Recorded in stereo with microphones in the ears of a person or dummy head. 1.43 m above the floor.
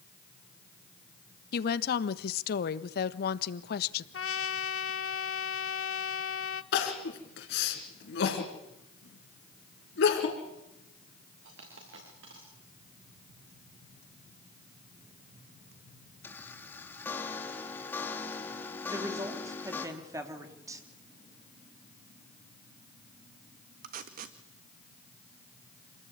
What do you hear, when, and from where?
1.5 s a woman speaking: 65° left (ahead or behind), 1.2 m
4.1 s a trumpet: 70° left (ahead or behind), 1.0 m
6.7 s crying: 65° left (ahead or behind), 3 m
11.4 s a dropped coin: 75° right (ahead or behind), 7 m
16.2 s a chime: 15° left (ahead or behind), 3.5 m
18.9 s a woman speaking: 20° right (ahead or behind), 3.5 m
23.8 s tape being pulled: 55° right (ahead or behind), 1.4 m